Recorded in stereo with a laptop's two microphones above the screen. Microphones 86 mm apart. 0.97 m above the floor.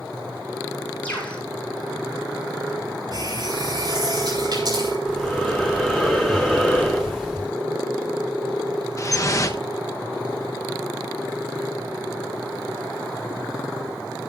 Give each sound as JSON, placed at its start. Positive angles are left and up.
{"t": 1.0, "sound": "a bird", "side_deg": 15, "distance_m": 7.5}
{"t": 3.1, "sound": "a running tap", "side_deg": -50, "distance_m": 9.0}
{"t": 5.1, "sound": "breathing", "side_deg": 0, "distance_m": 9.0}
{"t": 9.0, "sound": "dripping", "side_deg": 40, "distance_m": 1.0}